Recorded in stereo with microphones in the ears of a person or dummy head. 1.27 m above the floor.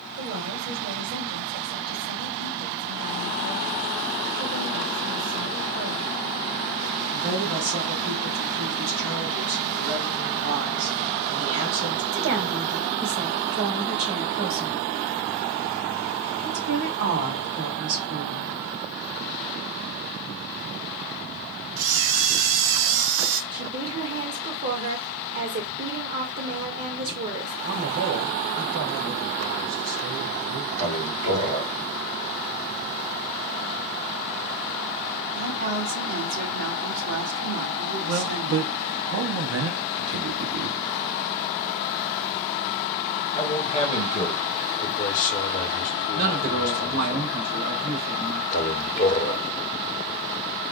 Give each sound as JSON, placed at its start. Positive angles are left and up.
{"t": 0.2, "sound": "a woman speaking", "side_deg": -70, "distance_m": 1.9}
{"t": 7.1, "sound": "a woman speaking", "side_deg": -75, "distance_m": 3.0}
{"t": 12.1, "sound": "a woman speaking", "side_deg": -85, "distance_m": 2.5}
{"t": 16.4, "sound": "a woman speaking", "side_deg": -80, "distance_m": 2.0}
{"t": 21.8, "sound": "a camera shutter", "side_deg": -70, "distance_m": 0.6}
{"t": 23.5, "sound": "a woman speaking", "side_deg": -40, "distance_m": 1.0}
{"t": 27.6, "sound": "a man speaking", "side_deg": -80, "distance_m": 2.5}
{"t": 30.8, "sound": "a man speaking", "side_deg": -80, "distance_m": 3.0}
{"t": 35.4, "sound": "a woman speaking", "side_deg": -80, "distance_m": 2.0}
{"t": 38.1, "sound": "a man speaking", "side_deg": -65, "distance_m": 0.5}
{"t": 43.3, "sound": "a man speaking", "side_deg": 40, "distance_m": 1.3}
{"t": 44.8, "sound": "a man speaking", "side_deg": 40, "distance_m": 0.8}
{"t": 46.1, "sound": "a man speaking", "side_deg": -80, "distance_m": 2.5}
{"t": 48.5, "sound": "a man speaking", "side_deg": 40, "distance_m": 0.7}